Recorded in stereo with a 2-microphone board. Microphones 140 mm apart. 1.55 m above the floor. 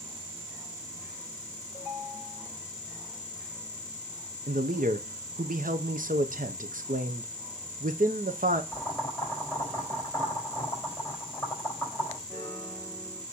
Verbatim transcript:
And the leader, who beheld me so attent, exclaimed, "Within the fi..."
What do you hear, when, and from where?
1.7 s a ringtone: centre (ahead or behind), 5 m
4.5 s a man speaking: 75° right (ahead or behind), 0.9 m
8.7 s boiling: 5° left (ahead or behind), 4.5 m
12.3 s a piano: 10° left (ahead or behind), 3 m